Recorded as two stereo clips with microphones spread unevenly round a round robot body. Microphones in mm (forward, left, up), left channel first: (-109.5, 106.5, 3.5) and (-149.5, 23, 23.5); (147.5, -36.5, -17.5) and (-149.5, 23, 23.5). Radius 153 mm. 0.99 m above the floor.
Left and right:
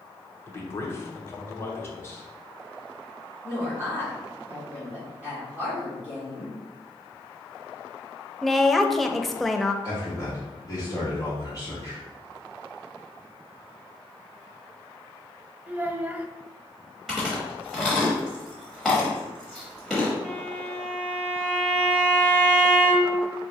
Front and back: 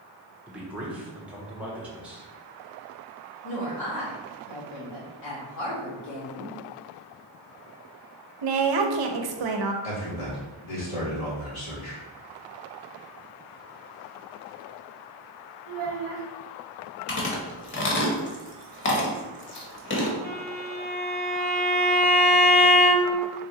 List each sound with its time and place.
0.5 s a man speaking: 75° left, 0.8 m
3.4 s a woman speaking: 30° right, 1.9 m
8.4 s a woman speaking: 150° left, 0.7 m
9.8 s a man speaking: 5° right, 1.8 m
15.7 s a child speaking: 170° left, 0.8 m
17.1 s chewing: 50° right, 0.8 m
20.2 s a violin: 70° right, 0.9 m